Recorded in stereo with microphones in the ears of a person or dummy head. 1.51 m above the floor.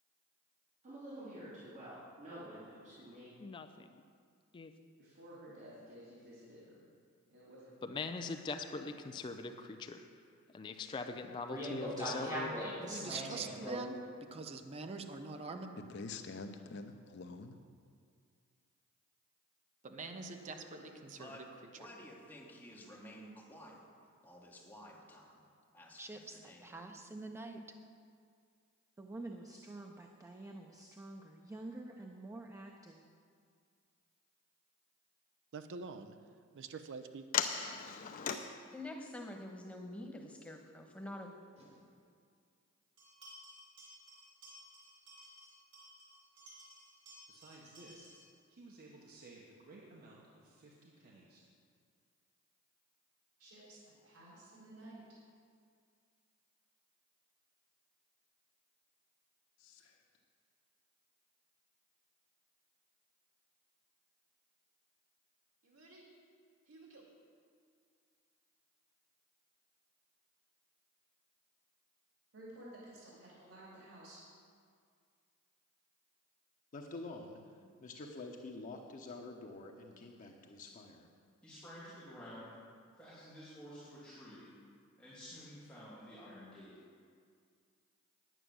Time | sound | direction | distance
0.8 | a woman speaking | 40° right (ahead or behind) | 3 m
3.4 | a woman speaking | 25° left (ahead or behind) | 0.5 m
5.0 | a man speaking | 70° right (ahead or behind) | 2.5 m
7.8 | a man speaking | 35° left (ahead or behind) | 0.6 m
11.5 | a man speaking | 15° right (ahead or behind) | 5 m
12.8 | a man speaking | 30° right (ahead or behind) | 0.9 m
15.8 | a man speaking | 60° left (ahead or behind) | 0.8 m
19.8 | a man speaking | 40° right (ahead or behind) | 1.2 m
21.2 | a man speaking | 20° left (ahead or behind) | 2.5 m
26.0 | a woman speaking | 5° right (ahead or behind) | 0.9 m
29.0 | a woman speaking | 15° right (ahead or behind) | 0.5 m
35.5 | a man speaking | 70° right (ahead or behind) | 0.7 m
37.3 | a sliding door | 40° left (ahead or behind) | 0.6 m
38.6 | a woman speaking | 5° left (ahead or behind) | 1.1 m
41.6 | typing on a keyboard | 30° right (ahead or behind) | 2.5 m
43.0 | a bell | 75° right (ahead or behind) | 3 m
47.3 | a man speaking | 50° right (ahead or behind) | 1.5 m
53.4 | a woman speaking | 85° right | 4 m
59.6 | whispering | 70° left (ahead or behind) | 1.5 m
65.6 | a child speaking | 80° right | 2.5 m
72.3 | a woman speaking | 80° right | 3 m
76.7 | a man speaking | 40° left (ahead or behind) | 0.9 m
81.4 | a man speaking | 15° left (ahead or behind) | 3 m